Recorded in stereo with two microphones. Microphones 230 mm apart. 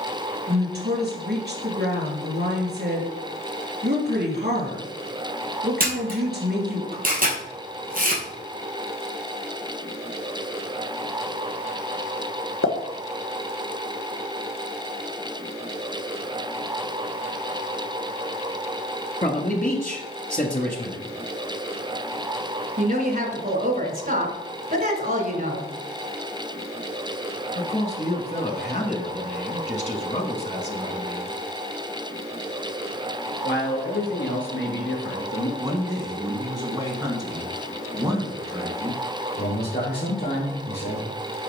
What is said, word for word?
When the tortoise reached the ground, the lion said, "You're pretty hard. What can I do to make you..." "Probably beach," said Sir Richmond. "You know you have to pull over and stop, but that's all you know." "Of course, the old fellow had another name, just as Ruggles has another name." While everything else may be different, one day when he was away hunting, one of the dragon almost died sometime, he said.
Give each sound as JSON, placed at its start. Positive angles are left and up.
{"t": 0.5, "sound": "a woman speaking", "side_deg": -50, "distance_m": 3.0}
{"t": 5.8, "sound": "a camera shutter", "side_deg": -40, "distance_m": 2.0}
{"t": 12.6, "sound": "a pop", "side_deg": 80, "distance_m": 1.7}
{"t": 19.2, "sound": "a man speaking", "side_deg": 40, "distance_m": 1.4}
{"t": 22.8, "sound": "a woman speaking", "side_deg": -40, "distance_m": 1.5}
{"t": 27.6, "sound": "a man speaking", "side_deg": 35, "distance_m": 1.4}
{"t": 33.4, "sound": "a man speaking", "side_deg": 65, "distance_m": 2.5}
{"t": 35.6, "sound": "a man speaking", "side_deg": -15, "distance_m": 1.8}
{"t": 39.4, "sound": "a man speaking", "side_deg": 50, "distance_m": 2.5}